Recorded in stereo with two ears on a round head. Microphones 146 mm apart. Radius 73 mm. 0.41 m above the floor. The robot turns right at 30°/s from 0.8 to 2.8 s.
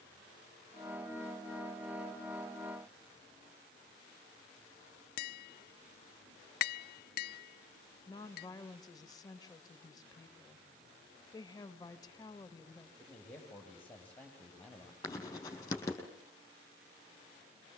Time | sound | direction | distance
5.2 | tapping | 60° left (ahead or behind) | 0.6 m
8.1 | a woman speaking | 25° left (ahead or behind) | 1.7 m
13.0 | a man speaking | 10° left (ahead or behind) | 9.5 m
15.0 | writing | 20° left (ahead or behind) | 6 m